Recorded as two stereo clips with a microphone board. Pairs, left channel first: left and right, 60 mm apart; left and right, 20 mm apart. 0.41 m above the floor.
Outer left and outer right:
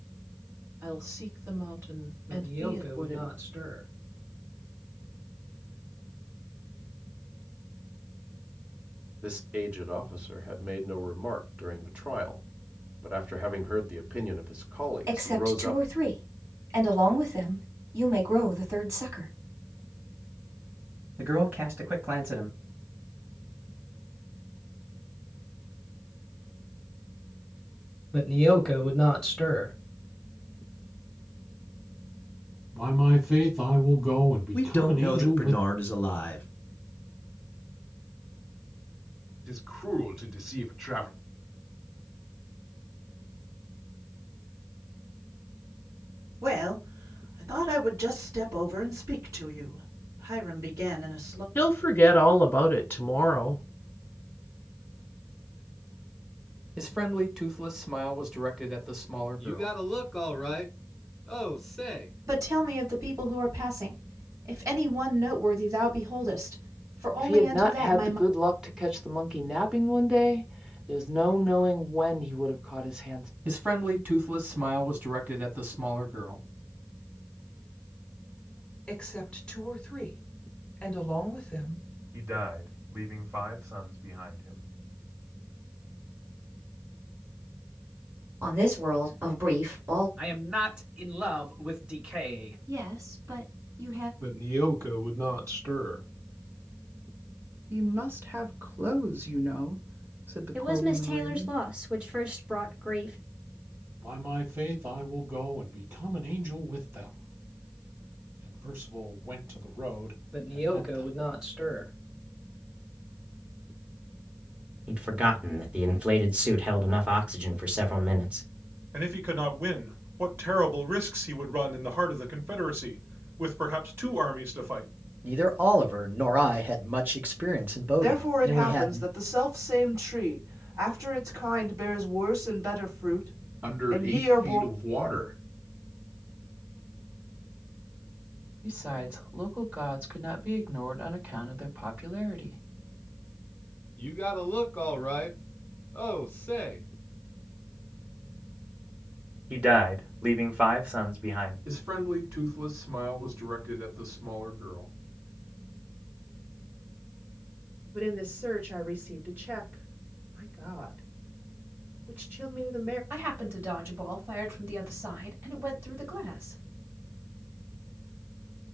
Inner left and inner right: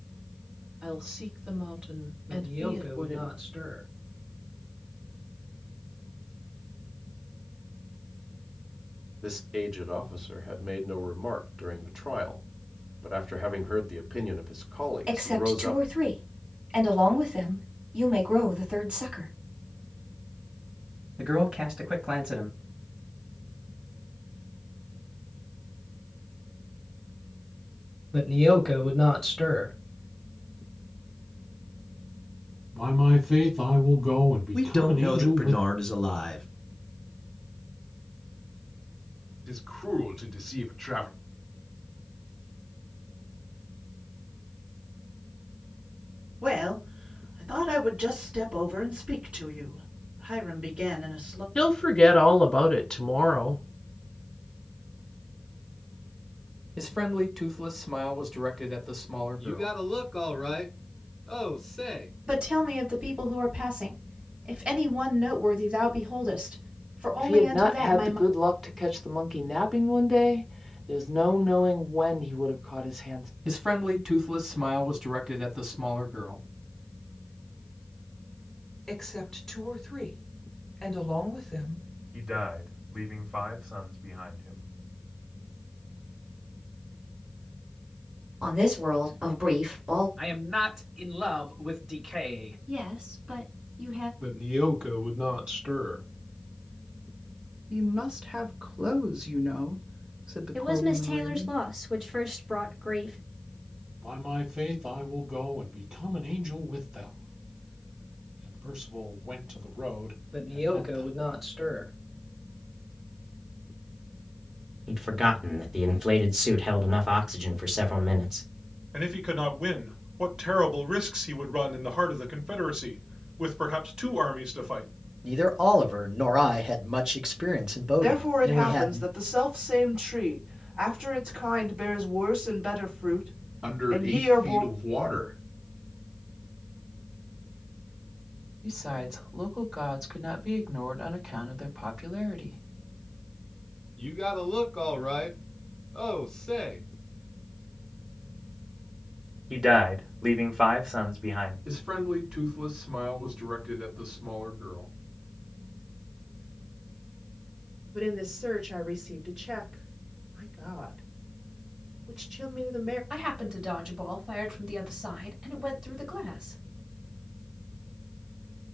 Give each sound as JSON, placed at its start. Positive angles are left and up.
{"t": 0.8, "sound": "a woman speaking", "side_deg": -60, "distance_m": 2.5}
{"t": 2.3, "sound": "a man speaking", "side_deg": -40, "distance_m": 1.7}
{"t": 9.2, "sound": "a man speaking", "side_deg": -20, "distance_m": 1.0}
{"t": 15.1, "sound": "a woman speaking", "side_deg": -60, "distance_m": 3.0}
{"t": 21.2, "sound": "a man speaking", "side_deg": -45, "distance_m": 2.5}
{"t": 28.1, "sound": "a man speaking", "side_deg": 5, "distance_m": 1.1}
{"t": 32.7, "sound": "a man speaking", "side_deg": -10, "distance_m": 1.3}
{"t": 34.5, "sound": "a man speaking", "side_deg": 20, "distance_m": 1.0}
{"t": 39.5, "sound": "a man speaking", "side_deg": -10, "distance_m": 1.6}
{"t": 46.4, "sound": "a woman speaking", "side_deg": -65, "distance_m": 2.5}
{"t": 51.5, "sound": "a woman speaking", "side_deg": 30, "distance_m": 1.1}
{"t": 56.8, "sound": "a man speaking", "side_deg": -5, "distance_m": 1.0}
{"t": 59.4, "sound": "a man speaking", "side_deg": 0, "distance_m": 1.2}
{"t": 62.3, "sound": "a woman speaking", "side_deg": -70, "distance_m": 2.5}
{"t": 67.2, "sound": "a woman speaking", "side_deg": -15, "distance_m": 0.8}
{"t": 73.5, "sound": "a man speaking", "side_deg": -40, "distance_m": 2.0}
{"t": 78.9, "sound": "a woman speaking", "side_deg": 15, "distance_m": 1.4}
{"t": 82.1, "sound": "a man speaking", "side_deg": -50, "distance_m": 2.0}
{"t": 88.4, "sound": "a woman speaking", "side_deg": -45, "distance_m": 1.9}
{"t": 90.2, "sound": "a man speaking", "side_deg": -25, "distance_m": 1.9}
{"t": 92.7, "sound": "a woman speaking", "side_deg": -65, "distance_m": 3.0}
{"t": 94.2, "sound": "a man speaking", "side_deg": -70, "distance_m": 2.0}
{"t": 97.7, "sound": "a woman speaking", "side_deg": -40, "distance_m": 1.0}
{"t": 100.5, "sound": "a woman speaking", "side_deg": -20, "distance_m": 1.2}
{"t": 104.0, "sound": "a man speaking", "side_deg": -45, "distance_m": 2.0}
{"t": 110.3, "sound": "a man speaking", "side_deg": -10, "distance_m": 1.2}
{"t": 114.9, "sound": "a man speaking", "side_deg": -20, "distance_m": 1.2}
{"t": 118.9, "sound": "a man speaking", "side_deg": -45, "distance_m": 1.2}
{"t": 125.2, "sound": "a man speaking", "side_deg": -35, "distance_m": 0.9}
{"t": 128.0, "sound": "a woman speaking", "side_deg": -60, "distance_m": 2.5}
{"t": 133.6, "sound": "a man speaking", "side_deg": -30, "distance_m": 1.5}
{"t": 138.6, "sound": "a woman speaking", "side_deg": -30, "distance_m": 1.7}
{"t": 144.0, "sound": "a man speaking", "side_deg": 25, "distance_m": 0.9}
{"t": 149.5, "sound": "a man speaking", "side_deg": -25, "distance_m": 1.3}
{"t": 151.7, "sound": "a man speaking", "side_deg": -60, "distance_m": 2.5}
{"t": 157.9, "sound": "a woman speaking", "side_deg": -35, "distance_m": 1.5}
{"t": 163.1, "sound": "a woman speaking", "side_deg": -40, "distance_m": 2.5}